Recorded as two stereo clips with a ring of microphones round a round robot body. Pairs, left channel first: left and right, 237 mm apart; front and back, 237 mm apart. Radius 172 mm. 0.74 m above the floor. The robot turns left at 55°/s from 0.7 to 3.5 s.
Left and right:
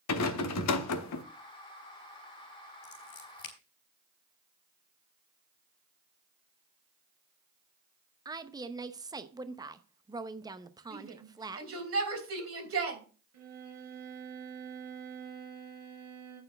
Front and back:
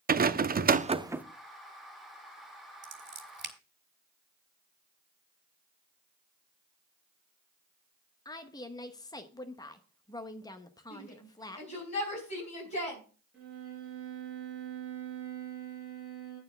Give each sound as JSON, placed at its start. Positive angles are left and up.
{"t": 0.1, "sound": "a rattle", "azimuth_deg": 125, "distance_m": 0.7}
{"t": 2.8, "sound": "scissors", "azimuth_deg": 170, "distance_m": 2.5}
{"t": 8.2, "sound": "a woman speaking", "azimuth_deg": -45, "distance_m": 0.7}
{"t": 10.9, "sound": "a shout", "azimuth_deg": -70, "distance_m": 3.5}
{"t": 13.3, "sound": "a violin", "azimuth_deg": -95, "distance_m": 4.0}